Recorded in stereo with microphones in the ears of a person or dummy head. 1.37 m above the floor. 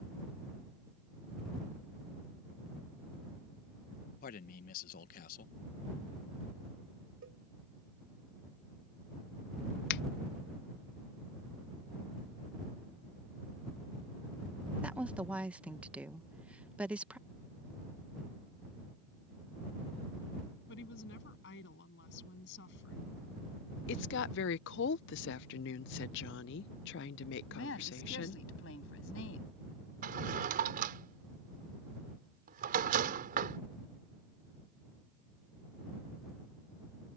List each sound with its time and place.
4.2 s a man speaking: 50° left (ahead or behind)
7.2 s a cowbell: 65° right (ahead or behind)
9.9 s a finger snap: 65° left (ahead or behind)
14.8 s a woman speaking: 10° right (ahead or behind)
20.7 s a woman speaking: 70° left (ahead or behind)
23.9 s a woman speaking: 65° left (ahead or behind)
27.5 s a woman speaking: 80° left
30.0 s a drawer: 50° right (ahead or behind)